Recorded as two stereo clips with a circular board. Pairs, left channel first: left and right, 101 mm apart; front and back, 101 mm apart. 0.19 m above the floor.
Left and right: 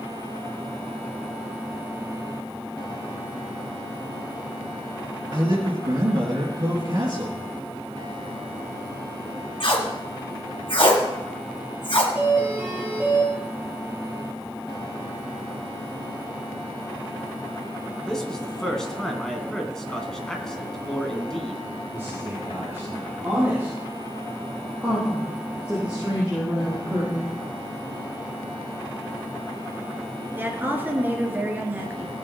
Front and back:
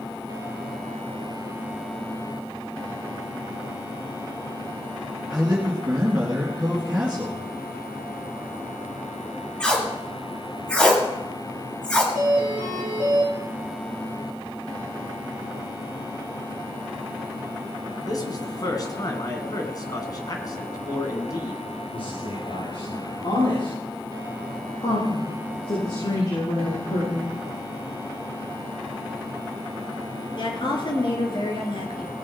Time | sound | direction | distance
5.3 | a man speaking | 110° right | 2.5 m
9.6 | tape being pulled | 75° left | 3 m
12.2 | a doorbell | 20° right | 6.5 m
18.0 | a man speaking | 10° left | 2 m
21.9 | a man speaking | 20° right | 8.5 m
24.8 | a woman speaking | 15° right | 6 m
30.4 | a woman speaking | 20° right | 3 m